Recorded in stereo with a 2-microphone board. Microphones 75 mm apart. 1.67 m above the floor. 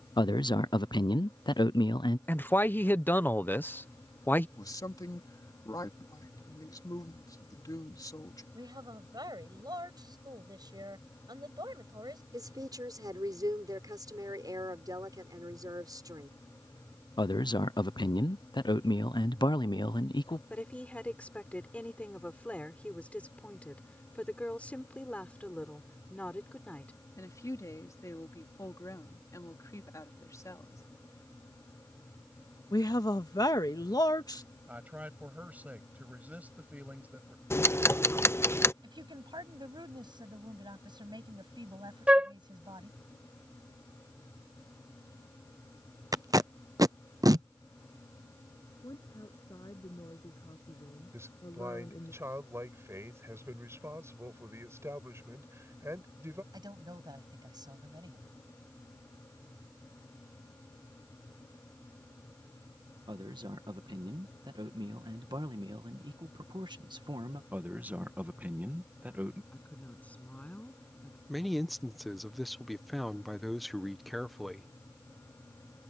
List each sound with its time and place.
0.2 s a man speaking: 75° left (ahead or behind)
2.3 s a man speaking: 25° left (ahead or behind)
4.6 s a man speaking: 55° left (ahead or behind)
8.6 s a woman speaking: 65° right (ahead or behind)
12.3 s a woman speaking: 55° right (ahead or behind)
17.2 s a man speaking: 75° left (ahead or behind)
20.5 s a woman speaking: 15° left (ahead or behind)
27.2 s a woman speaking: 45° left (ahead or behind)
32.7 s a woman speaking: 60° left (ahead or behind)
34.7 s a man speaking: 20° right (ahead or behind)
37.5 s ticking: 35° left (ahead or behind)
38.8 s a woman speaking: 75° right (ahead or behind)
42.1 s a flute: 15° right (ahead or behind)
46.1 s tape being pulled: 50° right (ahead or behind)
48.8 s a woman speaking: 55° left (ahead or behind)
51.1 s a man speaking: 35° right (ahead or behind)
56.5 s a man speaking: 65° right (ahead or behind)
63.1 s a man speaking: 80° right
67.5 s a man speaking: 20° right (ahead or behind)
69.5 s a woman speaking: 20° left (ahead or behind)
71.3 s a man speaking: centre (ahead or behind)